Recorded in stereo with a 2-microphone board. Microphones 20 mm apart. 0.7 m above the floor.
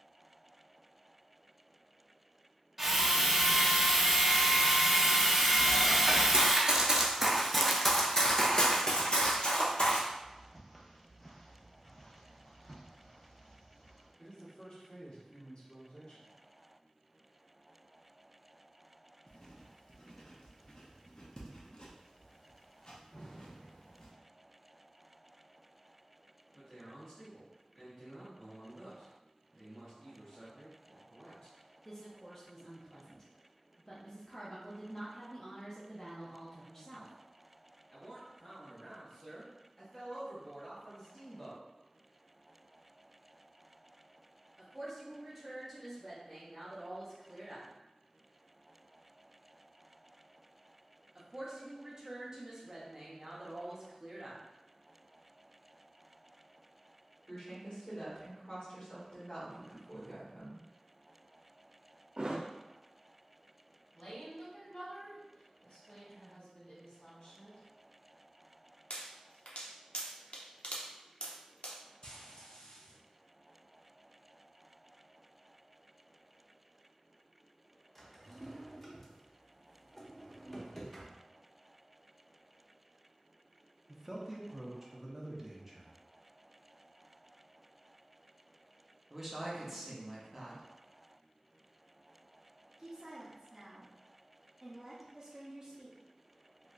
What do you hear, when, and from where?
2.8 s a drill: 10° right (ahead or behind), 0.5 m
6.3 s running footsteps: 45° right (ahead or behind), 0.9 m; by 10.0 s 65° left (ahead or behind), 1.4 m
10.1 s footsteps: 10° right (ahead or behind), 0.9 m; by 14.1 s 30° left (ahead or behind), 1.7 m
14.2 s a man speaking: 65° left (ahead or behind), 1.4 m
19.3 s writing: 40° left (ahead or behind), 0.6 m
23.1 s an explosion: 55° left (ahead or behind), 1.2 m
26.5 s a man speaking: 35° left (ahead or behind), 1.2 m
31.9 s a woman speaking: 20° left (ahead or behind), 0.5 m
37.9 s a man speaking: 25° left (ahead or behind), 0.8 m
44.6 s a woman speaking: 10° left (ahead or behind), 1.3 m
51.1 s a woman speaking: 30° right (ahead or behind), 0.8 m
57.3 s a woman speaking: 50° left (ahead or behind), 1.7 m
62.2 s a thud: 50° right (ahead or behind), 0.5 m
63.9 s a woman speaking: 60° left (ahead or behind), 1.9 m
68.9 s a pop: 70° left (ahead or behind), 0.5 m
72.0 s frying: 45° left (ahead or behind), 0.7 m
78.0 s a drawer: 10° left (ahead or behind), 0.7 m
83.9 s a man speaking: 10° right (ahead or behind), 0.6 m
89.1 s a woman speaking: 10° right (ahead or behind), 0.8 m
92.8 s a woman speaking: 30° right (ahead or behind), 0.8 m